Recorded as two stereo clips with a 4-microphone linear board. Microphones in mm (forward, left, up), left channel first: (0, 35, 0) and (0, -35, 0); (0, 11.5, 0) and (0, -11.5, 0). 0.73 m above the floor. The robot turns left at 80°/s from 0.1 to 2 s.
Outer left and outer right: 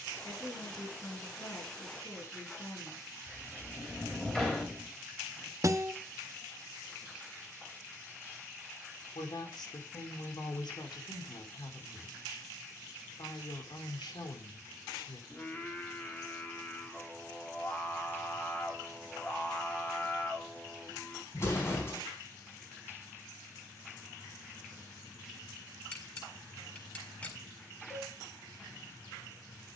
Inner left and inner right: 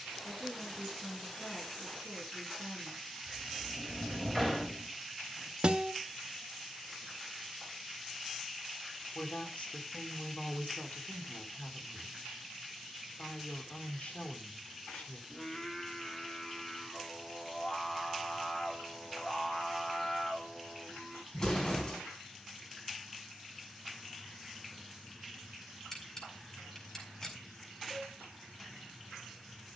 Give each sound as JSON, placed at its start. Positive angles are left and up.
{"t": 0.2, "sound": "a woman speaking", "azimuth_deg": -170, "distance_m": 6.5}
{"t": 3.3, "sound": "a sliding door", "side_deg": 5, "distance_m": 3.5}
{"t": 5.6, "sound": "a guitar", "side_deg": -40, "distance_m": 0.9}
{"t": 9.2, "sound": "a woman speaking", "side_deg": 65, "distance_m": 2.5}
{"t": 15.3, "sound": "singing", "side_deg": 20, "distance_m": 2.0}
{"t": 21.3, "sound": "an explosion", "side_deg": 35, "distance_m": 4.5}
{"t": 25.9, "sound": "a camera shutter", "side_deg": 20, "distance_m": 4.0}
{"t": 27.9, "sound": "a cowbell", "side_deg": 40, "distance_m": 3.5}